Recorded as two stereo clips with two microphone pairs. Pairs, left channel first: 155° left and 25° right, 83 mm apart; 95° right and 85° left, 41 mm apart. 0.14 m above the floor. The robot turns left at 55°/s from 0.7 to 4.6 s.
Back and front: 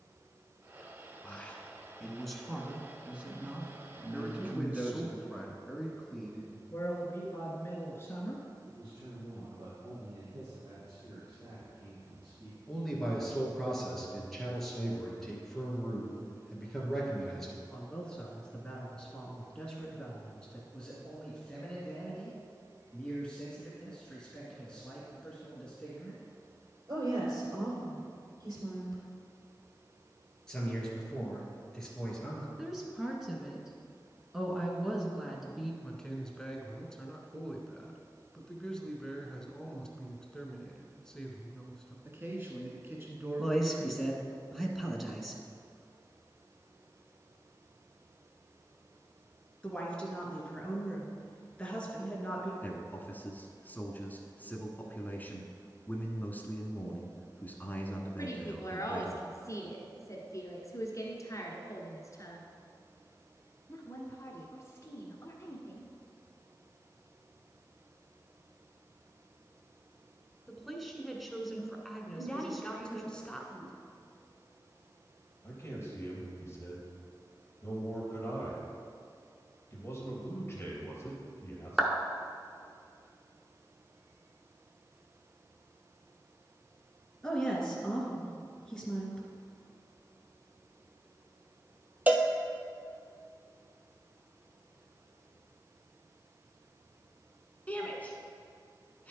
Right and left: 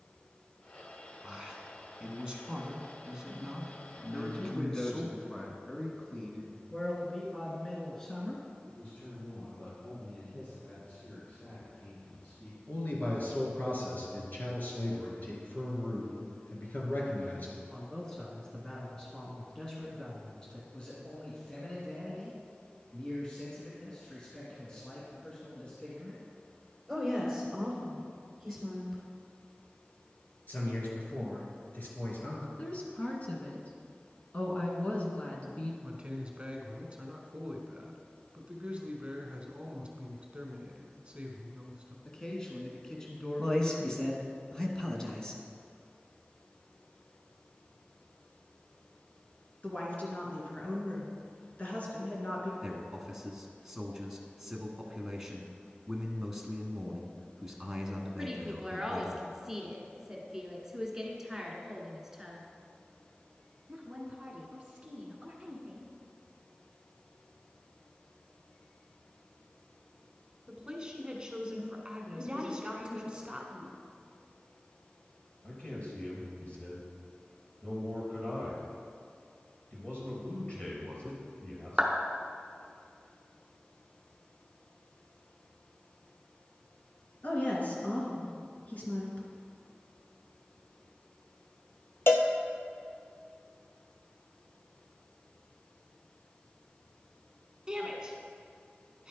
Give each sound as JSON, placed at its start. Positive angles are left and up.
{"t": 1.2, "sound": "a man speaking", "azimuth_deg": 135, "distance_m": 1.3}
{"t": 4.1, "sound": "a man speaking", "azimuth_deg": -75, "distance_m": 1.5}
{"t": 6.7, "sound": "a man speaking", "azimuth_deg": -165, "distance_m": 1.4}
{"t": 8.7, "sound": "a man speaking", "azimuth_deg": -75, "distance_m": 3.5}
{"t": 12.7, "sound": "a man speaking", "azimuth_deg": -120, "distance_m": 2.5}
{"t": 17.7, "sound": "a man speaking", "azimuth_deg": -140, "distance_m": 1.4}
{"t": 20.7, "sound": "a man speaking", "azimuth_deg": -135, "distance_m": 1.7}
{"t": 26.9, "sound": "a woman speaking", "azimuth_deg": -15, "distance_m": 3.5}
{"t": 30.5, "sound": "a man speaking", "azimuth_deg": -125, "distance_m": 2.5}
{"t": 32.6, "sound": "a woman speaking", "azimuth_deg": -110, "distance_m": 1.5}
{"t": 35.8, "sound": "a man speaking", "azimuth_deg": 85, "distance_m": 1.1}
{"t": 42.0, "sound": "a man speaking", "azimuth_deg": -45, "distance_m": 1.1}
{"t": 43.4, "sound": "a man speaking", "azimuth_deg": -115, "distance_m": 1.1}
{"t": 49.6, "sound": "a woman speaking", "azimuth_deg": -130, "distance_m": 2.0}
{"t": 52.6, "sound": "a man speaking", "azimuth_deg": 155, "distance_m": 1.1}
{"t": 58.2, "sound": "a woman speaking", "azimuth_deg": 160, "distance_m": 1.4}
{"t": 63.7, "sound": "a woman speaking", "azimuth_deg": 160, "distance_m": 1.4}
{"t": 70.5, "sound": "a woman speaking", "azimuth_deg": 65, "distance_m": 1.2}
{"t": 72.2, "sound": "a woman speaking", "azimuth_deg": 95, "distance_m": 1.2}
{"t": 75.4, "sound": "a man speaking", "azimuth_deg": -145, "distance_m": 3.5}
{"t": 81.8, "sound": "a clap", "azimuth_deg": 50, "distance_m": 1.0}
{"t": 87.2, "sound": "a woman speaking", "azimuth_deg": -125, "distance_m": 2.0}
{"t": 92.1, "sound": "a cowbell", "azimuth_deg": -95, "distance_m": 0.7}
{"t": 97.7, "sound": "a shout", "azimuth_deg": 115, "distance_m": 1.2}